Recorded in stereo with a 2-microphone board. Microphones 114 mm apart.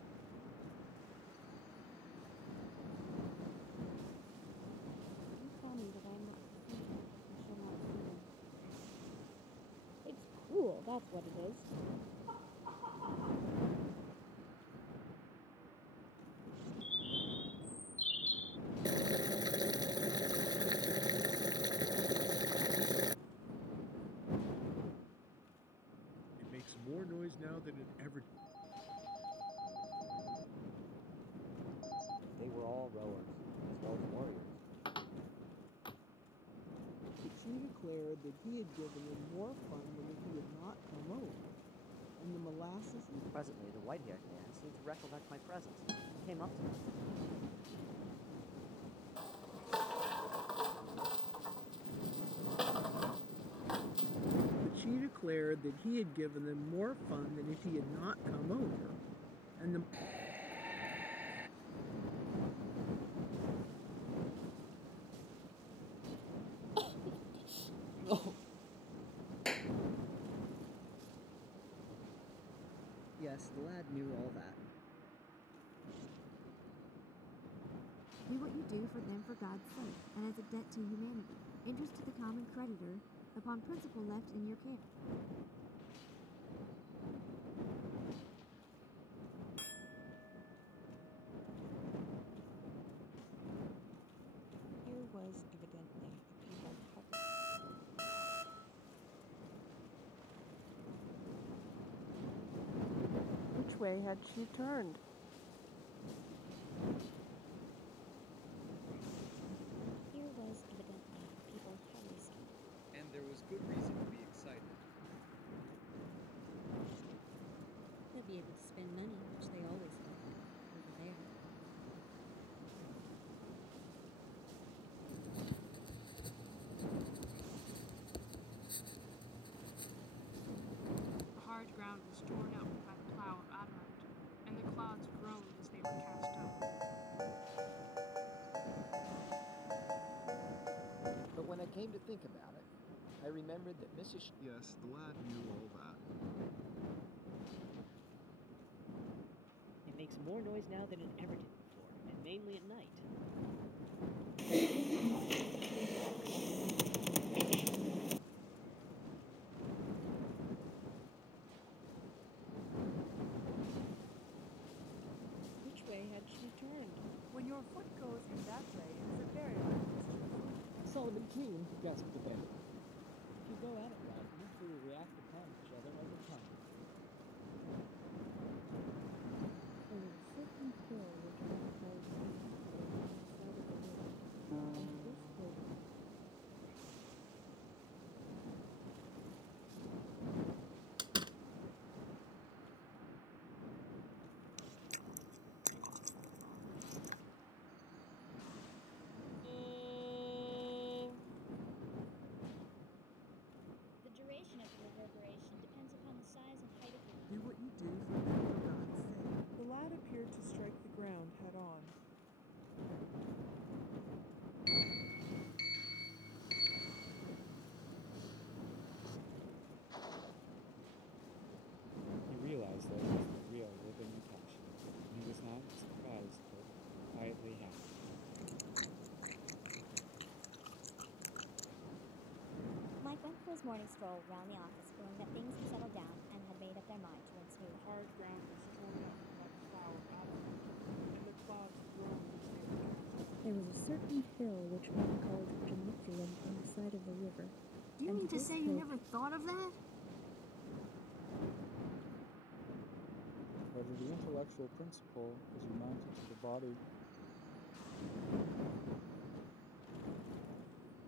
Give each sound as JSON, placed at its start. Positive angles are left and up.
{"t": 5.4, "sound": "a woman speaking", "side_deg": 60}
{"t": 10.1, "sound": "a woman speaking", "side_deg": -45}
{"t": 12.3, "sound": "laughter", "side_deg": -50}
{"t": 16.8, "sound": "a bird", "side_deg": 75}
{"t": 18.9, "sound": "boiling", "side_deg": -35}
{"t": 26.4, "sound": "a man speaking", "side_deg": -10}
{"t": 28.4, "sound": "a phone ringing", "side_deg": 40}
{"t": 32.3, "sound": "a man speaking", "side_deg": -50}
{"t": 34.9, "sound": "a cupboard door", "side_deg": 40}
{"t": 37.2, "sound": "a woman speaking", "side_deg": 25}
{"t": 43.3, "sound": "a man speaking", "side_deg": -5}
{"t": 45.9, "sound": "a guitar", "side_deg": -45}
{"t": 49.2, "sound": "a rattle", "side_deg": -5}
{"t": 54.6, "sound": "a woman speaking", "side_deg": -15}
{"t": 59.9, "sound": "a shout", "side_deg": -15}
{"t": 66.8, "sound": "crying", "side_deg": -55}
{"t": 69.5, "sound": "a clap", "side_deg": 5}
{"t": 73.2, "sound": "a man speaking", "side_deg": 0}
{"t": 78.3, "sound": "a woman speaking", "side_deg": 30}
{"t": 89.6, "sound": "a clink", "side_deg": 15}
{"t": 94.8, "sound": "a woman speaking", "side_deg": 5}
{"t": 97.1, "sound": "an alarm", "side_deg": -25}
{"t": 103.6, "sound": "a woman speaking", "side_deg": 30}
{"t": 110.1, "sound": "a woman speaking", "side_deg": 55}
{"t": 112.9, "sound": "a man speaking", "side_deg": 0}
{"t": 118.1, "sound": "a woman speaking", "side_deg": -60}
{"t": 125.1, "sound": "writing", "side_deg": 40}
{"t": 131.4, "sound": "a woman speaking", "side_deg": 5}
{"t": 135.8, "sound": "a ringtone", "side_deg": -30}
{"t": 141.4, "sound": "a man speaking", "side_deg": 10}
{"t": 144.4, "sound": "a man speaking", "side_deg": 5}
{"t": 149.9, "sound": "a man speaking", "side_deg": -80}
{"t": 154.4, "sound": "typing on a keyboard", "side_deg": 0}
{"t": 165.6, "sound": "a woman speaking", "side_deg": -60}
{"t": 167.3, "sound": "a woman speaking", "side_deg": -15}
{"t": 170.9, "sound": "a man speaking", "side_deg": -65}
{"t": 173.4, "sound": "a man speaking", "side_deg": 70}
{"t": 179.9, "sound": "a woman speaking", "side_deg": -75}
{"t": 184.5, "sound": "a piano", "side_deg": -20}
{"t": 191.0, "sound": "a door slam", "side_deg": -40}
{"t": 194.6, "sound": "chewing", "side_deg": -80}
{"t": 199.4, "sound": "a violin", "side_deg": 50}
{"t": 204.0, "sound": "a woman speaking", "side_deg": -65}
{"t": 207.3, "sound": "a woman speaking", "side_deg": 25}
{"t": 209.6, "sound": "a woman speaking", "side_deg": 85}
{"t": 214.7, "sound": "a sliding door", "side_deg": 40}
{"t": 219.9, "sound": "a gunshot", "side_deg": 35}
{"t": 222.3, "sound": "a man speaking", "side_deg": -70}
{"t": 228.3, "sound": "chewing", "side_deg": 55}
{"t": 233.0, "sound": "a woman speaking", "side_deg": -20}
{"t": 237.7, "sound": "a woman speaking", "side_deg": -85}
{"t": 243.4, "sound": "a woman speaking", "side_deg": 15}
{"t": 248.0, "sound": "a woman speaking", "side_deg": -25}
{"t": 253.7, "sound": "a man speaking", "side_deg": 70}